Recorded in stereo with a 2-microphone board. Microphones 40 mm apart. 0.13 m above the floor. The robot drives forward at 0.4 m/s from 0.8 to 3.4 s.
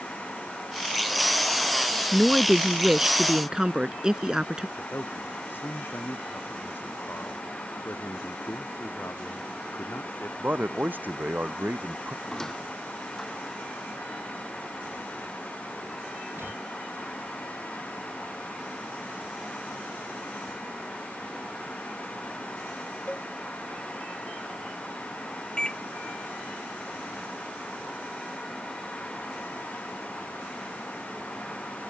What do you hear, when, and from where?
2.1 s a woman speaking: 20° right (ahead or behind)
4.8 s a man speaking: 65° left (ahead or behind)
10.4 s a man speaking: 50° right (ahead or behind)
12.2 s a squeak: 10° left (ahead or behind)
16.3 s chopping: 80° right
23.1 s a cowbell: 25° left (ahead or behind)
25.6 s a microwave: 20° left (ahead or behind)